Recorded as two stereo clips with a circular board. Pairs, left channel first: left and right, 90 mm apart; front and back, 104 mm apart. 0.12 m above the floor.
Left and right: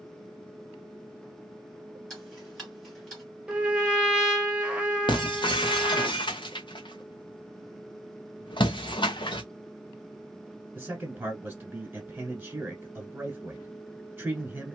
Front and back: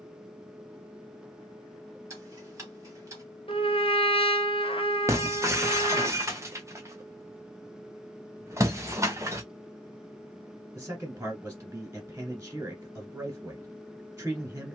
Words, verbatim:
The second part was to be a panegyric of Braithwaite, treating him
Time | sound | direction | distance
2.1 | ticking | 170° left | 1.9 m
3.5 | a trumpet | 10° right | 0.9 m
5.1 | breaking glass | 120° left | 0.8 m
10.8 | a man speaking | 145° right | 1.4 m